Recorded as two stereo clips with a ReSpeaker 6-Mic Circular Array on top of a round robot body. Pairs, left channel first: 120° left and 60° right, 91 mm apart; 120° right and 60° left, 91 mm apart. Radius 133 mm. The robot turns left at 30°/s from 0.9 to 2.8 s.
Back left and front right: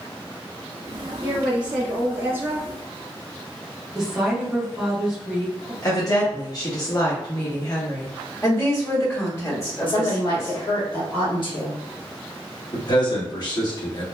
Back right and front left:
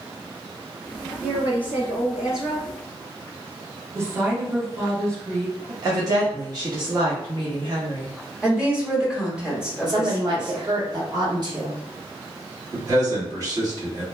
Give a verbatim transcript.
Hear what he said to old Ezra? The sight of her father's grief. Evidently, she disliked meeting Henry. And these were the contents of Somebody this. might get hurt that oughtn't to. The peasant persisted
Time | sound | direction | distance
1.2 | a woman speaking | 15° left | 1.3 m
4.0 | a woman speaking | 20° left | 0.8 m
5.8 | a woman speaking | 90° left | 0.9 m
8.4 | a woman speaking | 130° left | 1.5 m
9.9 | a woman speaking | 95° left | 1.5 m
12.7 | a man speaking | 100° left | 1.5 m